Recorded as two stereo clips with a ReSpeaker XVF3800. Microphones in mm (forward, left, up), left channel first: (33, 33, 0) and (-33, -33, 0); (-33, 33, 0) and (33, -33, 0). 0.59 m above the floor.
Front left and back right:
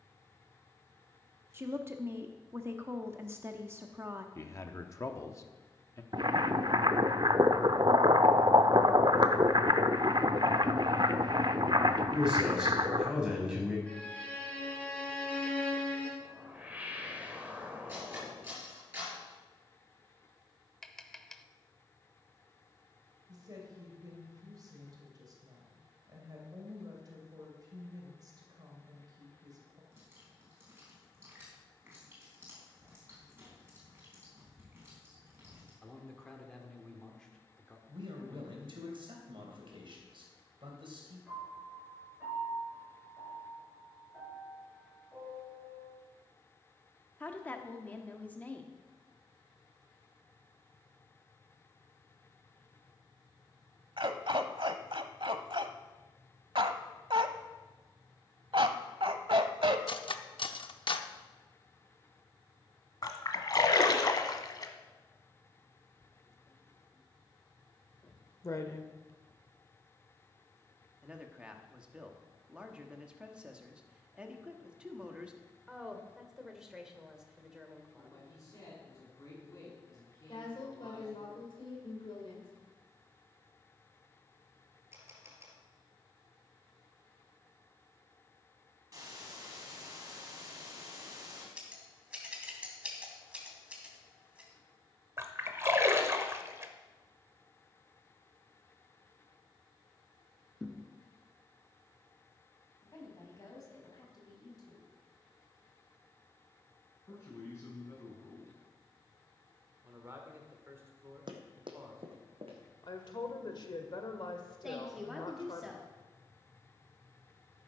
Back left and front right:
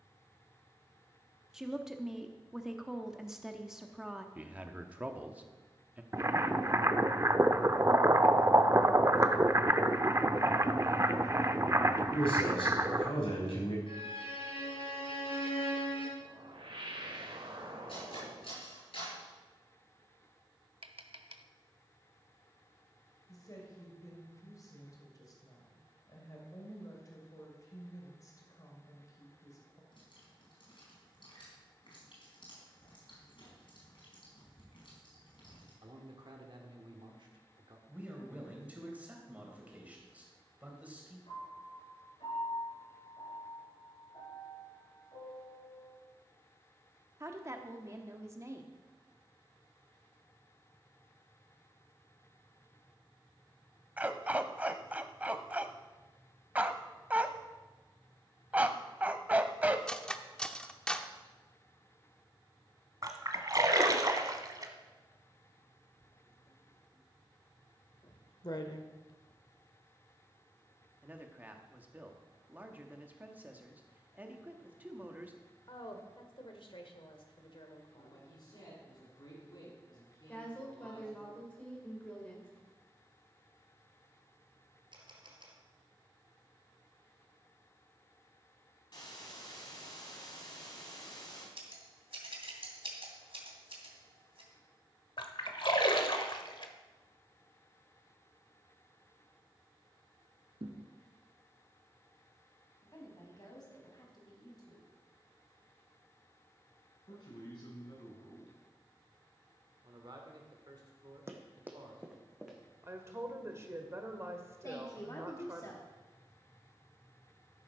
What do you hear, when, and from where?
1.5 s a woman speaking: 125° right, 0.8 m
4.3 s a man speaking: 20° left, 1.0 m
6.1 s boiling: 100° right, 0.6 m
12.1 s a man speaking: 145° left, 5 m
13.9 s a violin: 120° left, 3 m
16.2 s a whoosh: 65° right, 1.5 m
17.9 s cutlery clinking: 155° left, 7 m
20.8 s tapping: 40° right, 0.7 m
23.3 s a woman speaking: 175° right, 2.5 m
29.9 s dripping: 160° left, 5.5 m
35.8 s a man speaking: 35° right, 1.6 m
37.9 s a man speaking: 120° right, 3.5 m
41.3 s a piano: 145° left, 7.5 m
47.2 s a woman speaking: 15° right, 1.3 m
54.0 s a dog barking: 115° right, 0.7 m
59.9 s cutlery clinking: 55° left, 0.7 m
63.0 s a splash: straight ahead, 1.2 m
66.0 s writing: 95° left, 1.0 m
71.0 s a man speaking: 80° right, 1.2 m
75.7 s a woman speaking: 140° left, 1.8 m
78.0 s a man speaking: 100° left, 6.5 m
80.3 s a woman speaking: 65° left, 2.5 m
84.9 s a camera shutter: 75° right, 2.5 m
88.9 s a hiss: 175° left, 3.5 m
91.6 s scissors: 60° right, 2.5 m
95.2 s a splash: 165° left, 1.1 m
100.6 s a thud: 50° right, 1.5 m
102.8 s a woman speaking: 95° left, 4 m
107.1 s a man speaking: 105° left, 6 m
109.8 s a man speaking: 75° right, 2 m
111.3 s running footsteps: 105° right, 1.5 m; by 112.6 s 130° right, 2.5 m
112.8 s a woman speaking: 15° left, 1.8 m
114.6 s a woman speaking: 145° left, 1.3 m